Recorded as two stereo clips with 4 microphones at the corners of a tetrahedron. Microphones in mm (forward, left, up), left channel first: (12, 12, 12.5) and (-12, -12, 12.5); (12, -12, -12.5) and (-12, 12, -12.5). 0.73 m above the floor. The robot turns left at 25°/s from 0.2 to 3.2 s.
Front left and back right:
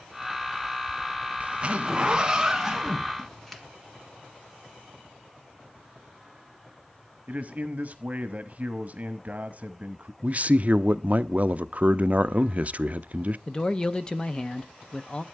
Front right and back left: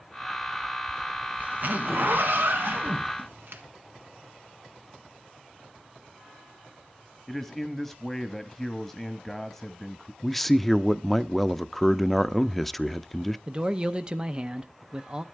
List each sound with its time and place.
1.4 s a zipper: 175° left, 1.4 m; by 3.6 s 130° left, 1.4 m
7.3 s a man speaking: 125° right, 1.1 m
10.2 s a man speaking: 125° right, 0.6 m
13.5 s a man speaking: 95° left, 0.7 m